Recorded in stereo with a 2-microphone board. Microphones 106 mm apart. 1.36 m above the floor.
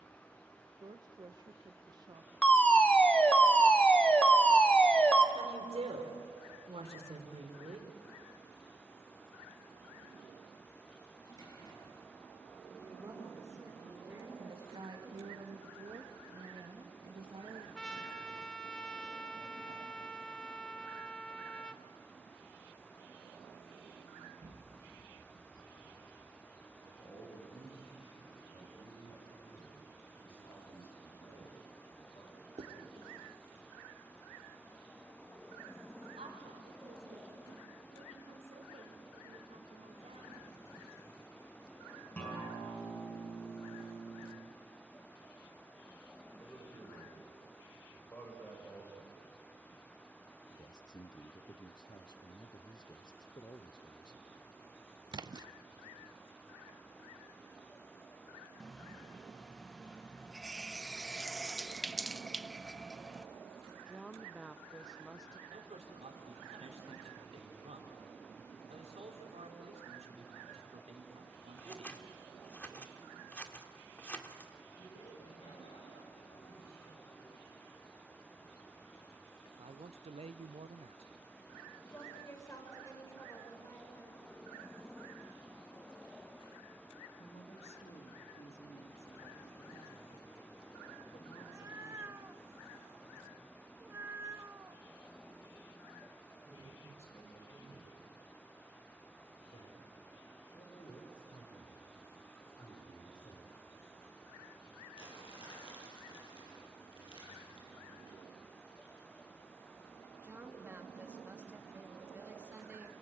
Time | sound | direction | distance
0.8 | a woman speaking | 40° right (ahead or behind) | 1.1 m
2.4 | a fire alarm | 10° left (ahead or behind) | 1.3 m
5.3 | a woman speaking | 80° right | 4 m
11.2 | a drawer | 40° left (ahead or behind) | 7.5 m
12.8 | a woman speaking | 30° right (ahead or behind) | 4.5 m
14.4 | a woman speaking | 50° right (ahead or behind) | 1.7 m
17.8 | a trumpet | 5° left (ahead or behind) | 0.8 m
24.4 | an explosion | 55° right (ahead or behind) | 3.5 m
26.8 | a man speaking | 65° left (ahead or behind) | 9.5 m
32.6 | writing | 75° right (ahead or behind) | 3.5 m
36.2 | a woman speaking | 75° right (ahead or behind) | 6 m
42.2 | a guitar | 15° left (ahead or behind) | 7.5 m
46.3 | a man speaking | 20° left (ahead or behind) | 6.5 m
50.5 | a man speaking | 40° left (ahead or behind) | 0.7 m
55.1 | a splash | 40° right (ahead or behind) | 0.5 m
58.6 | a running tap | centre (ahead or behind) | 0.6 m
63.9 | a woman speaking | 5° right (ahead or behind) | 0.5 m
65.5 | a man speaking | 90° right | 4 m
71.6 | scissors | 15° left (ahead or behind) | 1.5 m
74.8 | laughter | 75° left (ahead or behind) | 9 m
79.6 | a man speaking | 75° right (ahead or behind) | 0.5 m
81.9 | a woman speaking | 30° left (ahead or behind) | 5 m
87.2 | a woman speaking | 75° left (ahead or behind) | 1.9 m
91.4 | a cat meowing | 25° right (ahead or behind) | 0.7 m
96.3 | a man speaking | 25° left (ahead or behind) | 7 m
99.5 | a man speaking | 50° left (ahead or behind) | 5 m
105.0 | crumpling | 50° left (ahead or behind) | 8.5 m
110.2 | a woman speaking | 20° right (ahead or behind) | 2.0 m